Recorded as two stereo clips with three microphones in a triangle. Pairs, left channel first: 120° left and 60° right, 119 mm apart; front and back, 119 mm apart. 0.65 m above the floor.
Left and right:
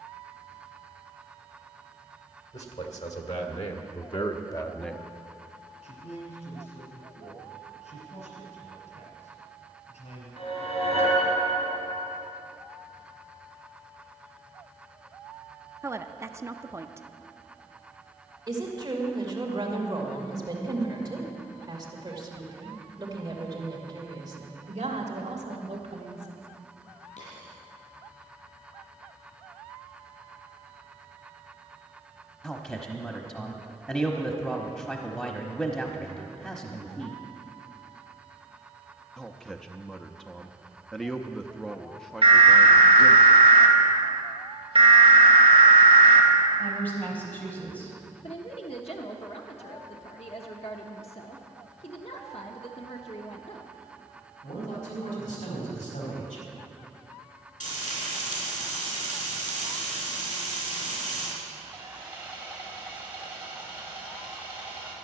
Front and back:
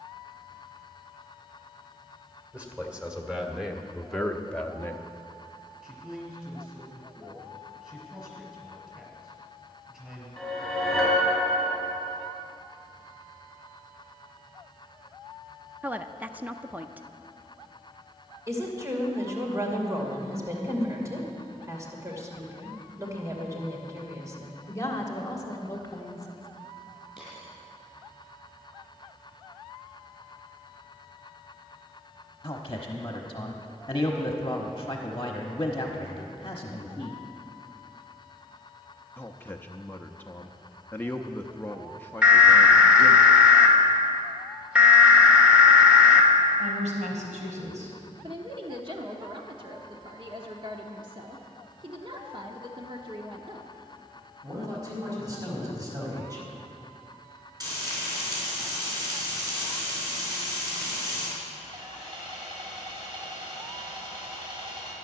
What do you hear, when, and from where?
2.5 s a man speaking: 100° left, 2.5 m; by 5.1 s 20° left, 0.7 m
5.8 s a man speaking: 95° left, 5 m
10.4 s a whoosh: 90° left, 3 m
15.8 s a woman speaking: 110° right, 0.6 m
18.5 s a woman speaking: 115° right, 2.5 m
24.7 s a woman speaking: 60° right, 1.8 m
27.2 s a dropped coin: 100° left, 6.5 m
32.4 s a man speaking: 45° left, 1.1 m
39.2 s a man speaking: 45° left, 0.6 m
42.2 s an alarm: 100° right, 2 m
46.6 s a woman speaking: 165° right, 3.5 m
48.2 s a woman speaking: 140° left, 1.0 m
54.4 s a man speaking: 120° left, 4.5 m
57.6 s frying: 120° left, 5 m
61.5 s sawing: 135° right, 3.5 m